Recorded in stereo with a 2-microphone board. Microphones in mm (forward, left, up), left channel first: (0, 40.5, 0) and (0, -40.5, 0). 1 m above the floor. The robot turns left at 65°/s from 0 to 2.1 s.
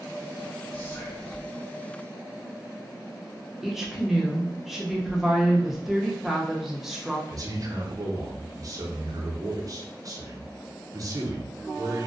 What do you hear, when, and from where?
0.7 s whispering: 155° left, 0.8 m; by 1.5 s 105° left, 0.8 m
3.6 s a woman speaking: 5° right (ahead or behind), 0.6 m
7.3 s a man speaking: 45° right (ahead or behind), 0.6 m